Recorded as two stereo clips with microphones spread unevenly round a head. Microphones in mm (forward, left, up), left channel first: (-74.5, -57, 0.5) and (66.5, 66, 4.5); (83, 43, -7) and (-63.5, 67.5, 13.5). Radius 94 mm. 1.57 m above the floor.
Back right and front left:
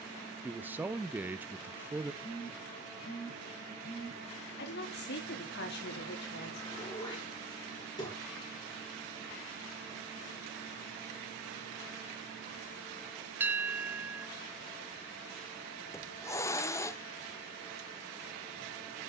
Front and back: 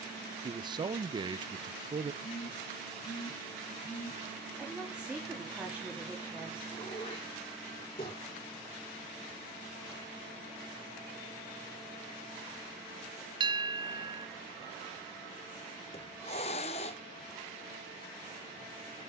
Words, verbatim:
He was so engaged with the further And what secret caused you to hit cancer?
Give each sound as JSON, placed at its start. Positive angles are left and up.
{"t": 0.4, "sound": "a man speaking", "azimuth_deg": 120, "distance_m": 1.0}
{"t": 2.2, "sound": "a phone buzzing", "azimuth_deg": -75, "distance_m": 5.0}
{"t": 4.6, "sound": "a woman speaking", "azimuth_deg": -105, "distance_m": 3.5}
{"t": 6.7, "sound": "throat clearing", "azimuth_deg": -70, "distance_m": 6.5}
{"t": 13.4, "sound": "a bell", "azimuth_deg": 120, "distance_m": 0.8}
{"t": 15.8, "sound": "a hiss", "azimuth_deg": -65, "distance_m": 0.6}